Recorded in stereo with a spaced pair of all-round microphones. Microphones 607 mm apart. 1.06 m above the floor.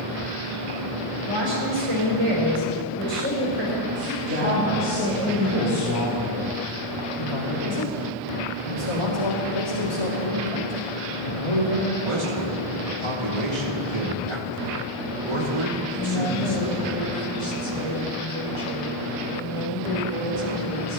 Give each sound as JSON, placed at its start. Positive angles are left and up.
{"t": 1.3, "sound": "a woman speaking", "side_deg": -55, "distance_m": 4.0}
{"t": 4.0, "sound": "a woman speaking", "side_deg": -15, "distance_m": 4.0}
{"t": 7.2, "sound": "a man speaking", "side_deg": 55, "distance_m": 1.9}
{"t": 12.0, "sound": "a man speaking", "side_deg": -70, "distance_m": 3.0}
{"t": 16.0, "sound": "a woman speaking", "side_deg": -70, "distance_m": 4.0}